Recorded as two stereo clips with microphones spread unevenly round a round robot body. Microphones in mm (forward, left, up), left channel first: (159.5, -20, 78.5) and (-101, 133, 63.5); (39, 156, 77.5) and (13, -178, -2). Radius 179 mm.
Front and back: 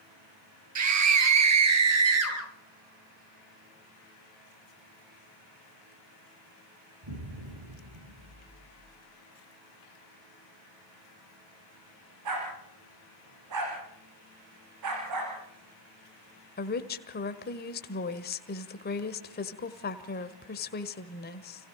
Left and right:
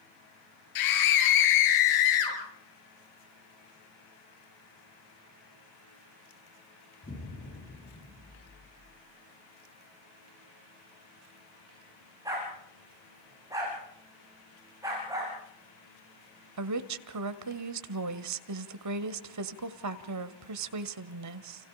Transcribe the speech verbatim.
A rich, correctly used voice is the greatest physical factor of persuasiveness.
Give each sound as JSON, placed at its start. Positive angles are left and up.
{"t": 0.8, "sound": "a scream", "azimuth_deg": 120, "distance_m": 7.5}
{"t": 7.0, "sound": "an explosion", "azimuth_deg": 160, "distance_m": 9.0}
{"t": 12.2, "sound": "a dog barking", "azimuth_deg": -175, "distance_m": 7.0}
{"t": 16.6, "sound": "a woman speaking", "azimuth_deg": -90, "distance_m": 1.6}